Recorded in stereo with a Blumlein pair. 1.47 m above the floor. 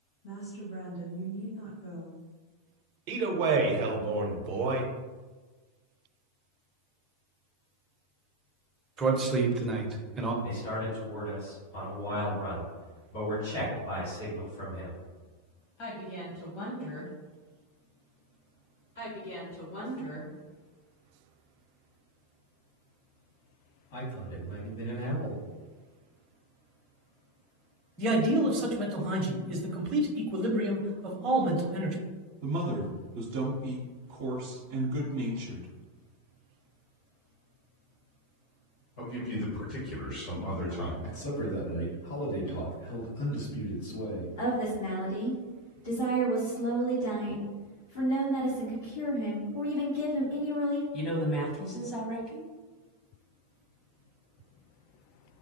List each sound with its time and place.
0.2 s a woman speaking: 60° left, 1.9 m
3.1 s a man speaking: 45° right, 0.8 m
9.0 s a man speaking: 20° right, 0.7 m
10.4 s a man speaking: 65° left, 2.0 m
15.8 s a woman speaking: 40° left, 1.1 m
19.0 s a woman speaking: 65° left, 1.3 m
23.9 s a man speaking: 60° left, 1.7 m
28.0 s a man speaking: 25° right, 0.8 m
32.4 s a man speaking: 60° right, 0.7 m
39.0 s a man speaking: 55° left, 1.2 m
41.0 s a man speaking: 60° left, 1.6 m
44.4 s a woman speaking: 65° left, 1.0 m
50.9 s a woman speaking: 30° left, 1.0 m